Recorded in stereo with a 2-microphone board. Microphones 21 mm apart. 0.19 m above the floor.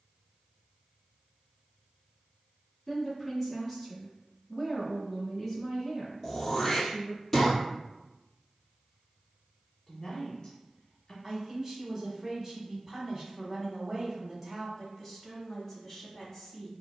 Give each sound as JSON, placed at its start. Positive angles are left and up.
{"t": 2.9, "sound": "a woman speaking", "side_deg": 10, "distance_m": 2.0}
{"t": 6.2, "sound": "throat clearing", "side_deg": 20, "distance_m": 2.0}
{"t": 9.9, "sound": "a woman speaking", "side_deg": 25, "distance_m": 1.3}
{"t": 11.2, "sound": "a man speaking", "side_deg": -5, "distance_m": 1.5}
{"t": 14.8, "sound": "a woman speaking", "side_deg": 15, "distance_m": 1.1}